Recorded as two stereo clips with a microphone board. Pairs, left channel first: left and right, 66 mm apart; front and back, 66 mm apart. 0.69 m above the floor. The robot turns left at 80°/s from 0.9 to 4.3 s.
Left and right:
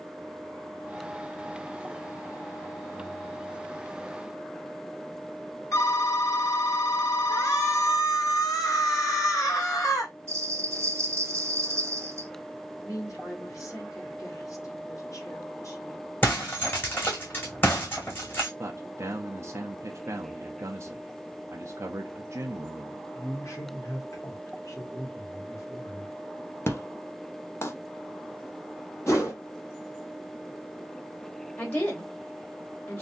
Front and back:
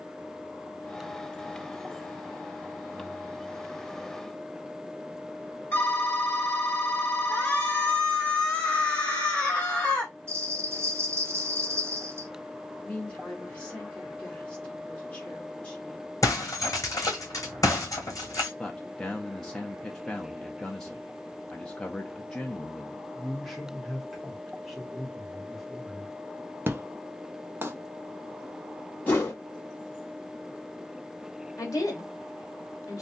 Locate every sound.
5.7 s a phone ringing: 55° left, 2 m
7.3 s a shout: 70° left, 2 m
10.3 s a bell: 130° right, 0.9 m
12.8 s a woman speaking: 70° left, 2 m
16.2 s breaking glass: 35° left, 2.5 m
18.6 s a man speaking: 80° right, 0.6 m
23.1 s a man speaking: 90° left, 1.8 m
26.7 s an explosion: 130° left, 0.9 m
29.1 s a whoosh: 60° left, 2 m
31.6 s a woman speaking: 35° left, 2 m